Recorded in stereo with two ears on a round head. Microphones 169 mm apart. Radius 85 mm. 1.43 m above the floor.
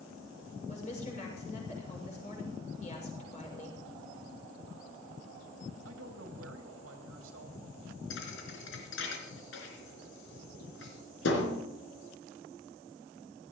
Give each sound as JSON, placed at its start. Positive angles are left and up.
{"t": 0.7, "sound": "a woman speaking", "side_deg": 40, "distance_m": 6.0}
{"t": 5.8, "sound": "a woman speaking", "side_deg": -80, "distance_m": 2.5}
{"t": 8.1, "sound": "a thud", "side_deg": 70, "distance_m": 3.5}